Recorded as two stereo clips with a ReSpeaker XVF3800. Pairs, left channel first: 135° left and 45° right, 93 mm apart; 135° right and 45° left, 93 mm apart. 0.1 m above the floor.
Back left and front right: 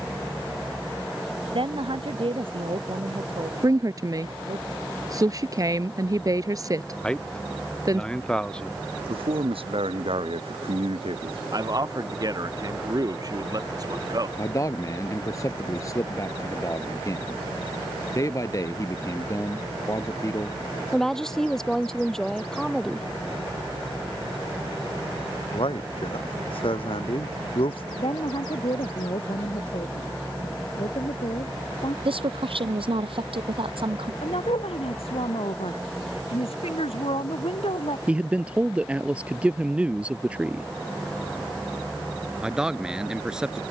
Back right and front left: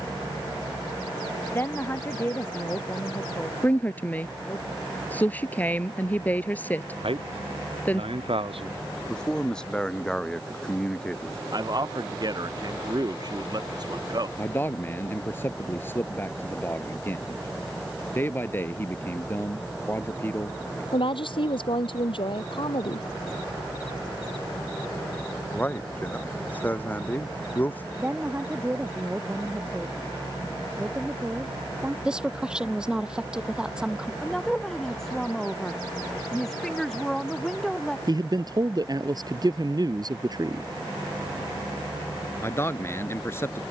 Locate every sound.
1.5 s a woman speaking: 70° right
3.6 s a woman speaking: 70° right
7.0 s a man speaking: 55° left
9.1 s a man speaking: 55° right
11.5 s a man speaking: 5° left
14.4 s a man speaking: 170° left
20.9 s a woman speaking: 140° right
25.5 s a man speaking: 155° left
28.0 s a woman speaking: 110° left
32.0 s a woman speaking: 35° right
34.2 s a woman speaking: 140° left
38.1 s a man speaking: 30° left
42.4 s a man speaking: 120° right